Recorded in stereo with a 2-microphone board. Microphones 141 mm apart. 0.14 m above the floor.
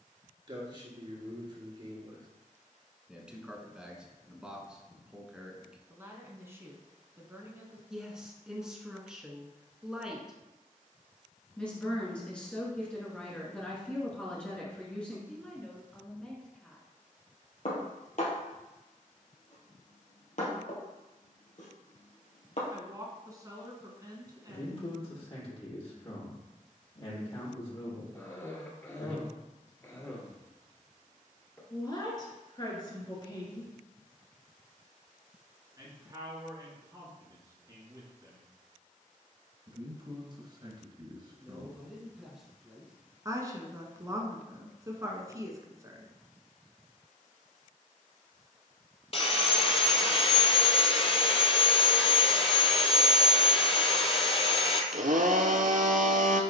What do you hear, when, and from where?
0.5 s a man speaking: 35° right (ahead or behind), 3 m
3.1 s a man speaking: 5° right (ahead or behind), 1.2 m
5.9 s a woman speaking: 15° right (ahead or behind), 1.4 m
7.9 s a woman speaking: 5° right (ahead or behind), 1.3 m
11.6 s a woman speaking: 10° left (ahead or behind), 2 m
15.3 s a woman speaking: 5° left (ahead or behind), 1.8 m
17.6 s dishes clattering: 60° left (ahead or behind), 2.5 m
22.7 s a woman speaking: 25° right (ahead or behind), 1.6 m
24.5 s a man speaking: 40° left (ahead or behind), 3.5 m
28.1 s a cough: 20° left (ahead or behind), 2 m
31.7 s a woman speaking: 30° left (ahead or behind), 2.5 m
35.8 s a man speaking: 25° right (ahead or behind), 2.5 m
39.7 s a man speaking: 35° right (ahead or behind), 2 m
41.4 s a man speaking: 5° right (ahead or behind), 1.5 m
43.2 s a woman speaking: 25° right (ahead or behind), 1.2 m
49.1 s sawing: 45° left (ahead or behind), 0.9 m
54.9 s a blender: 75° right (ahead or behind), 0.8 m